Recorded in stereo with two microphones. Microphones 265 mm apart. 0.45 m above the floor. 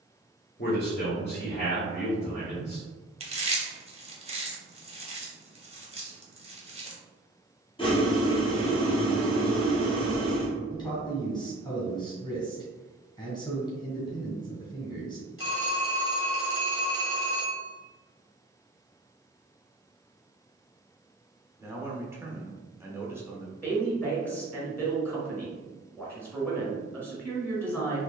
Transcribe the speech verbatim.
Were the stones he had real diamonds? He taught the use of a loose wrist, absolute independence of the fingers, Now on returning, I noticed on the Bailey Banks and Biddle Company, watches for women of superior design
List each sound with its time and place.
0.6 s a man speaking: 40° left (ahead or behind), 1.2 m
3.2 s chewing: 25° right (ahead or behind), 1.0 m
7.8 s boiling: 20° left (ahead or behind), 1.0 m
10.7 s a man speaking: 15° left (ahead or behind), 1.9 m
15.4 s a phone ringing: 50° left (ahead or behind), 1.9 m
21.6 s a man speaking: 10° right (ahead or behind), 0.9 m
23.6 s a woman speaking: 5° left (ahead or behind), 1.6 m